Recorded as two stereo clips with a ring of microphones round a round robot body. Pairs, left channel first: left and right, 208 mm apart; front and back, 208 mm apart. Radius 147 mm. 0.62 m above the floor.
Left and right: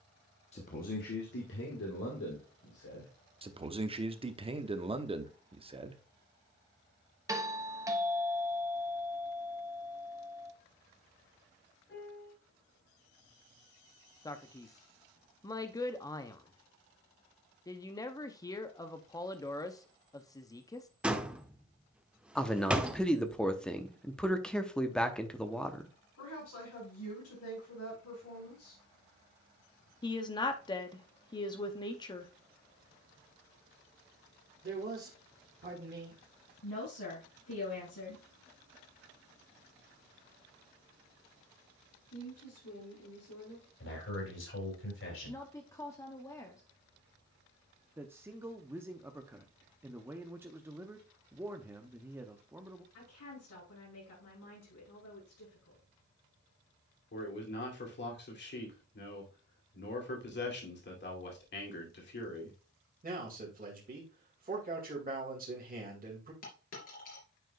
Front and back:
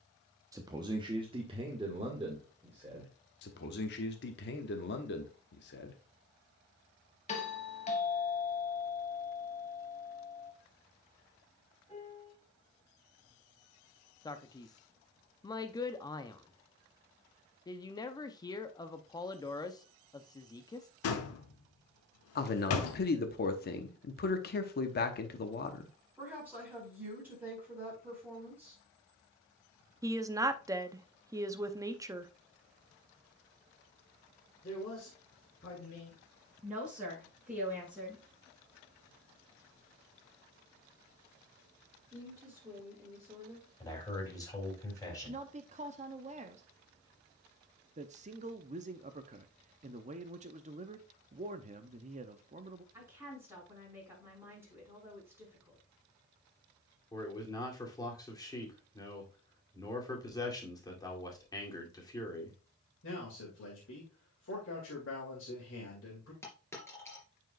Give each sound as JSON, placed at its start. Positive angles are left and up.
{"t": 0.5, "sound": "a man speaking", "azimuth_deg": 115, "distance_m": 0.9}
{"t": 3.4, "sound": "a man speaking", "azimuth_deg": -30, "distance_m": 1.0}
{"t": 7.3, "sound": "a doorbell", "azimuth_deg": -25, "distance_m": 1.2}
{"t": 11.9, "sound": "a piano", "azimuth_deg": 65, "distance_m": 4.5}
{"t": 14.2, "sound": "a man speaking", "azimuth_deg": 45, "distance_m": 0.6}
{"t": 21.0, "sound": "a door slam", "azimuth_deg": -5, "distance_m": 0.9}
{"t": 22.4, "sound": "a man speaking", "azimuth_deg": 5, "distance_m": 0.9}
{"t": 26.2, "sound": "a woman speaking", "azimuth_deg": 100, "distance_m": 4.5}
{"t": 30.0, "sound": "a woman speaking", "azimuth_deg": 125, "distance_m": 0.6}
{"t": 34.6, "sound": "a man speaking", "azimuth_deg": -55, "distance_m": 1.8}
{"t": 36.6, "sound": "a woman speaking", "azimuth_deg": 95, "distance_m": 5.5}
{"t": 42.1, "sound": "a woman speaking", "azimuth_deg": 110, "distance_m": 4.5}
{"t": 43.8, "sound": "a man speaking", "azimuth_deg": 75, "distance_m": 5.0}
{"t": 45.3, "sound": "a woman speaking", "azimuth_deg": 160, "distance_m": 0.6}
{"t": 48.0, "sound": "a man speaking", "azimuth_deg": -160, "distance_m": 0.6}
{"t": 52.9, "sound": "a woman speaking", "azimuth_deg": 100, "distance_m": 5.0}
{"t": 57.1, "sound": "a man speaking", "azimuth_deg": 70, "distance_m": 2.0}
{"t": 63.0, "sound": "a man speaking", "azimuth_deg": -40, "distance_m": 2.0}
{"t": 66.4, "sound": "a dropped coin", "azimuth_deg": 80, "distance_m": 3.0}